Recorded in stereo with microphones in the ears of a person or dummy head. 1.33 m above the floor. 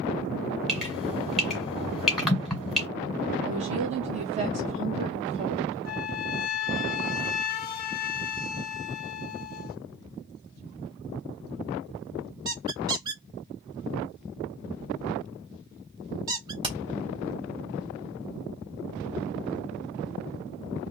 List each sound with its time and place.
0.7 s dripping: centre (ahead or behind), 1.8 m
3.5 s a woman speaking: 40° right (ahead or behind), 2.0 m
5.8 s a flute: 45° left (ahead or behind), 0.6 m
12.4 s a squeak: 25° right (ahead or behind), 0.7 m
16.6 s hammering: 30° right (ahead or behind), 1.0 m